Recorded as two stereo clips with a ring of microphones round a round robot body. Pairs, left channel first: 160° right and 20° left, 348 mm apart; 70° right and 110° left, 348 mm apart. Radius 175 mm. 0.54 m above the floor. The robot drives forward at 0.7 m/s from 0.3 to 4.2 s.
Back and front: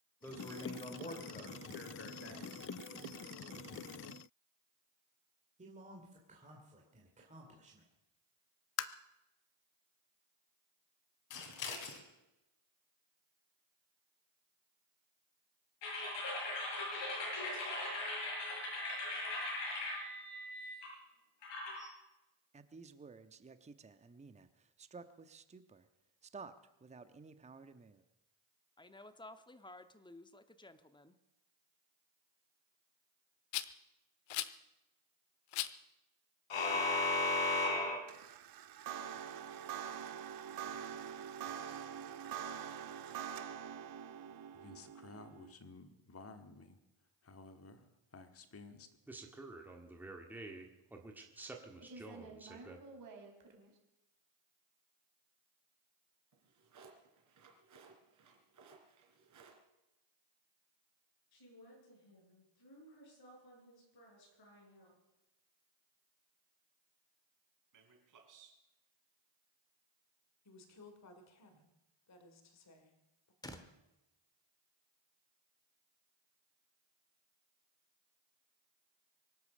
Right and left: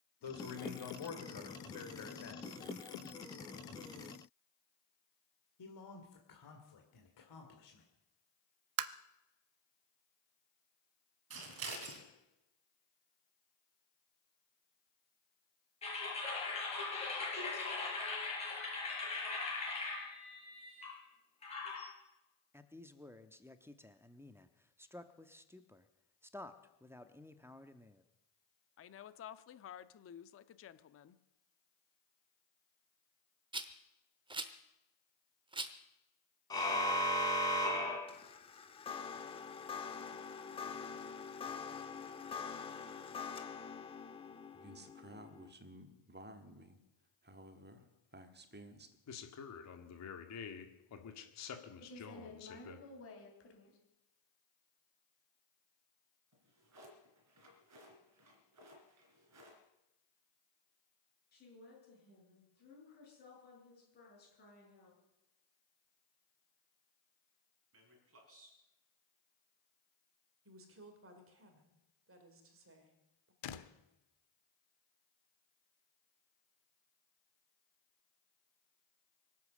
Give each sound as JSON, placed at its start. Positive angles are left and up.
{"t": 0.2, "sound": "a man speaking", "azimuth_deg": -75, "distance_m": 2.5}
{"t": 5.6, "sound": "a man speaking", "azimuth_deg": -45, "distance_m": 2.0}
{"t": 8.8, "sound": "tapping", "azimuth_deg": 150, "distance_m": 0.5}
{"t": 11.3, "sound": "scissors", "azimuth_deg": 165, "distance_m": 2.5}
{"t": 15.8, "sound": "typing on a keyboard", "azimuth_deg": -140, "distance_m": 7.5}
{"t": 22.5, "sound": "a man speaking", "azimuth_deg": 45, "distance_m": 0.8}
{"t": 28.8, "sound": "a woman speaking", "azimuth_deg": -90, "distance_m": 0.7}
{"t": 33.5, "sound": "a rattle", "azimuth_deg": -170, "distance_m": 0.8}
{"t": 36.5, "sound": "a car horn", "azimuth_deg": -145, "distance_m": 2.5}
{"t": 38.1, "sound": "a chime", "azimuth_deg": 5, "distance_m": 1.1}
{"t": 44.5, "sound": "a man speaking", "azimuth_deg": 165, "distance_m": 1.4}
{"t": 49.1, "sound": "a man speaking", "azimuth_deg": -60, "distance_m": 1.7}
{"t": 51.8, "sound": "a woman speaking", "azimuth_deg": -15, "distance_m": 4.0}
{"t": 56.3, "sound": "a drawer", "azimuth_deg": 65, "distance_m": 3.0}
{"t": 61.3, "sound": "a woman speaking", "azimuth_deg": -130, "distance_m": 8.0}
{"t": 67.7, "sound": "a man speaking", "azimuth_deg": 60, "distance_m": 4.5}
{"t": 70.5, "sound": "a woman speaking", "azimuth_deg": 165, "distance_m": 2.0}
{"t": 73.4, "sound": "a door slam", "azimuth_deg": -80, "distance_m": 1.1}